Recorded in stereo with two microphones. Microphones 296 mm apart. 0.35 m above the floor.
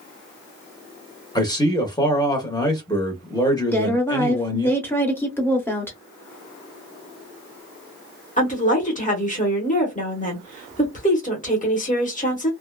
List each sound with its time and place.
1.4 s a man speaking: 15° left (ahead or behind), 0.8 m
3.7 s a woman speaking: 5° left (ahead or behind), 0.8 m
8.4 s a woman speaking: 25° left (ahead or behind), 1.0 m